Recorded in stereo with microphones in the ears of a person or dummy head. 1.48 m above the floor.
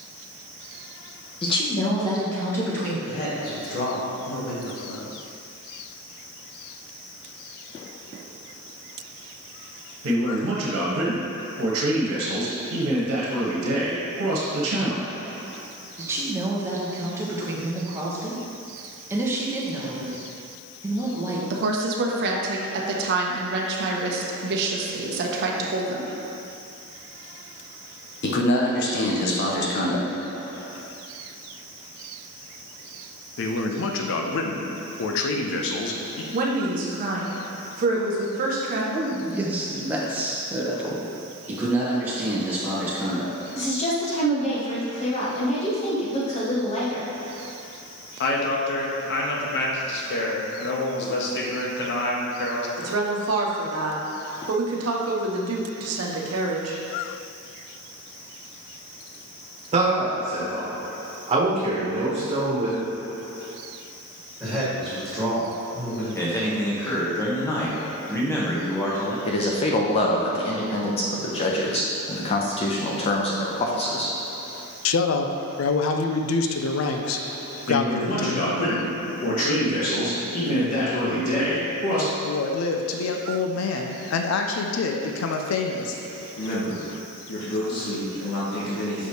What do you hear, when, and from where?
1.4 s a woman speaking: 30° left (ahead or behind), 1.4 m; by 3.0 s 15° left (ahead or behind), 2 m
3.0 s a man speaking: 50° left (ahead or behind), 1.7 m
10.0 s a man speaking: 75° right (ahead or behind), 1.3 m
16.0 s a woman speaking: 15° right (ahead or behind), 1.3 m
21.5 s a woman speaking: 60° right (ahead or behind), 0.9 m
28.2 s a man speaking: 55° left (ahead or behind), 1.0 m
33.4 s a man speaking: 60° left (ahead or behind), 0.7 m
36.3 s a woman speaking: 45° right (ahead or behind), 0.7 m
38.9 s a man speaking: 5° right (ahead or behind), 1.2 m
41.5 s a man speaking: 5° right (ahead or behind), 1.8 m
43.6 s a woman speaking: 30° left (ahead or behind), 1.2 m
48.2 s a man speaking: 65° left (ahead or behind), 1.4 m
52.8 s a woman speaking: 75° right (ahead or behind), 1.0 m
59.7 s a man speaking: 35° right (ahead or behind), 1.5 m
64.4 s a man speaking: 5° right (ahead or behind), 2 m
66.2 s a man speaking: 10° left (ahead or behind), 1.3 m
69.2 s a man speaking: 30° left (ahead or behind), 0.7 m
74.8 s a man speaking: 65° left (ahead or behind), 0.6 m
77.7 s a man speaking: 40° left (ahead or behind), 1.8 m
82.2 s a woman speaking: 70° left (ahead or behind), 0.5 m
86.4 s a man speaking: 85° left, 1.5 m